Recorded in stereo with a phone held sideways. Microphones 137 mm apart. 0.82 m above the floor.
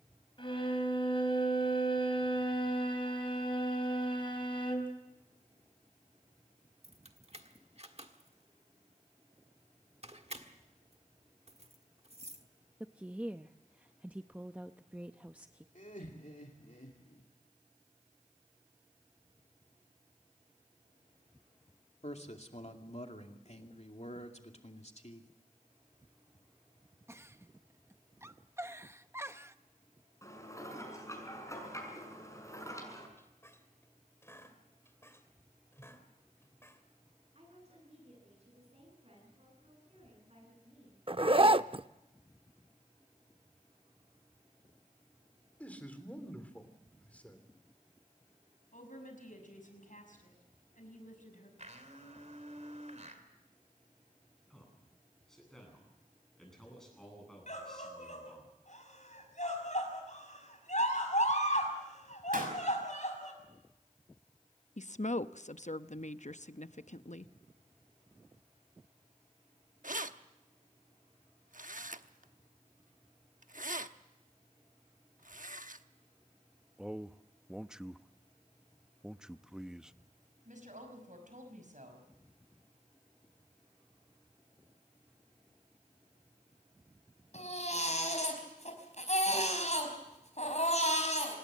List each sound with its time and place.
0.4 s a violin: 40° left (ahead or behind), 4.5 m
6.8 s keys jangling: 50° right (ahead or behind), 1.6 m
12.8 s a woman speaking: 10° right (ahead or behind), 0.6 m
15.8 s laughter: 65° left (ahead or behind), 2.5 m
22.0 s a man speaking: 55° left (ahead or behind), 2.5 m
27.1 s a giggle: 20° right (ahead or behind), 0.8 m
30.2 s dishes clattering: 20° left (ahead or behind), 6 m
33.2 s a squeak: 20° left (ahead or behind), 2.5 m
37.4 s a woman speaking: 50° right (ahead or behind), 10 m
41.1 s a zipper: 40° right (ahead or behind), 0.6 m
45.6 s a man speaking: 10° left (ahead or behind), 3 m
48.7 s a woman speaking: 70° left (ahead or behind), 6 m
51.6 s a blender: 55° right (ahead or behind), 3 m
54.5 s a man speaking: 5° left (ahead or behind), 9.5 m
57.5 s a scream: 60° left (ahead or behind), 6 m
62.3 s a pop: 80° right, 6 m
64.8 s a woman speaking: 60° left (ahead or behind), 0.7 m
69.8 s keys jangling: 75° right (ahead or behind), 0.9 m
76.8 s a man speaking: 5° right (ahead or behind), 0.7 m
80.5 s a woman speaking: 65° right (ahead or behind), 5.5 m
87.3 s a baby crying: 55° left (ahead or behind), 5 m